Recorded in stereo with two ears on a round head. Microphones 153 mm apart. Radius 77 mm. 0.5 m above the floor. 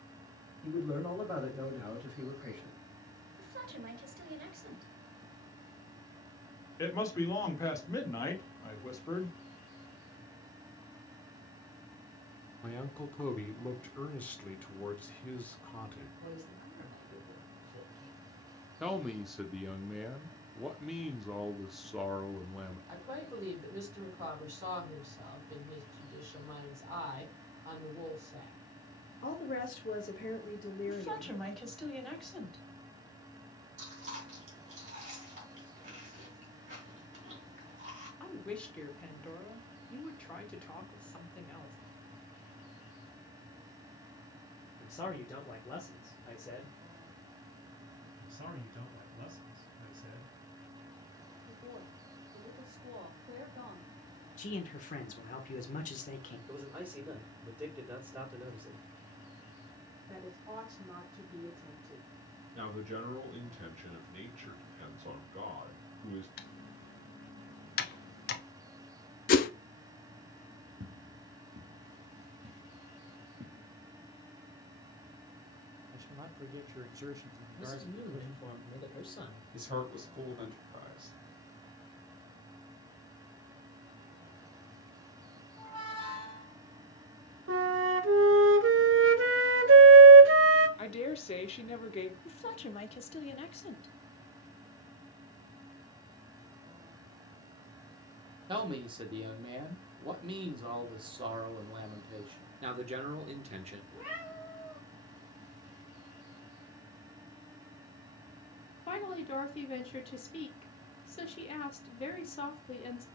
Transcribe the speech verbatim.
He would learn all about it, no doubt, if he were patient. The flutter might have still an accent. It must be long past midnight, I whispered. My Uncle Toby looked earnestly towards his cottage. What is the matter, my good boy? Tell me, said the young man, what means all this sorrow and lament? I quite believe that Mister Micawber saw himself in his judicial mind's eye on the wool sack. All the rest was apparently delirium. Flutter my Castilian accent. I wish, dear Pandora, you would try to talk of something else. I'm sorry you don't like lessons, I said. I'm sorry you don't like lessons, I said. The boy, the little squaw, where gone? She and her friends will help you as much as they can. It was an icy night, but Dick did not stop to notice it. That it ought not to be attempted. Now the general intention of nature depends on God, who is... I shall not forget your exertions in regard to... Missus Newton informed me that her son... His heart was full of enterprise. I dare say she never gave... You flatter my Castilian accent. Tell me, said the young man, what means all this sorrow and lamentation? Now the general intention... Finally Dorothy ventured to speak, so she asked very softly and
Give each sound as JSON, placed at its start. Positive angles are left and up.
{"t": 0.6, "sound": "a man speaking", "side_deg": -5, "distance_m": 3.0}
{"t": 3.4, "sound": "a woman speaking", "side_deg": -60, "distance_m": 1.8}
{"t": 6.8, "sound": "a man speaking", "side_deg": 20, "distance_m": 1.4}
{"t": 12.6, "sound": "a man speaking", "side_deg": 10, "distance_m": 1.1}
{"t": 16.2, "sound": "a man speaking", "side_deg": -45, "distance_m": 3.5}
{"t": 18.8, "sound": "a man speaking", "side_deg": 0, "distance_m": 0.7}
{"t": 22.9, "sound": "a woman speaking", "side_deg": -15, "distance_m": 3.5}
{"t": 29.2, "sound": "a woman speaking", "side_deg": 55, "distance_m": 1.9}
{"t": 30.9, "sound": "a woman speaking", "side_deg": 0, "distance_m": 2.5}
{"t": 33.8, "sound": "chewing", "side_deg": -40, "distance_m": 2.5}
{"t": 38.2, "sound": "a woman speaking", "side_deg": 5, "distance_m": 1.4}
{"t": 44.8, "sound": "a man speaking", "side_deg": 15, "distance_m": 1.3}
{"t": 48.2, "sound": "a man speaking", "side_deg": -45, "distance_m": 4.0}
{"t": 51.5, "sound": "a woman speaking", "side_deg": -30, "distance_m": 3.5}
{"t": 54.4, "sound": "a man speaking", "side_deg": 45, "distance_m": 1.1}
{"t": 56.5, "sound": "a man speaking", "side_deg": -10, "distance_m": 2.5}
{"t": 60.1, "sound": "a woman speaking", "side_deg": -20, "distance_m": 2.5}
{"t": 62.5, "sound": "a man speaking", "side_deg": -40, "distance_m": 3.0}
{"t": 66.4, "sound": "typing on a keyboard", "side_deg": 60, "distance_m": 1.0}
{"t": 69.3, "sound": "a whoosh", "side_deg": 50, "distance_m": 0.6}
{"t": 70.8, "sound": "footsteps", "side_deg": -75, "distance_m": 1.5}
{"t": 75.9, "sound": "a man speaking", "side_deg": -20, "distance_m": 0.9}
{"t": 77.6, "sound": "a man speaking", "side_deg": 30, "distance_m": 1.9}
{"t": 79.5, "sound": "a man speaking", "side_deg": -30, "distance_m": 2.5}
{"t": 85.6, "sound": "a squeak", "side_deg": -30, "distance_m": 2.5}
{"t": 87.5, "sound": "a flute", "side_deg": -80, "distance_m": 0.7}
{"t": 90.8, "sound": "a woman speaking", "side_deg": 35, "distance_m": 0.9}
{"t": 92.2, "sound": "a woman speaking", "side_deg": 35, "distance_m": 0.9}
{"t": 98.5, "sound": "a man speaking", "side_deg": -30, "distance_m": 1.3}
{"t": 102.6, "sound": "a man speaking", "side_deg": -40, "distance_m": 1.2}
{"t": 103.9, "sound": "a cat meowing", "side_deg": -10, "distance_m": 2.5}
{"t": 108.9, "sound": "a woman speaking", "side_deg": 35, "distance_m": 1.4}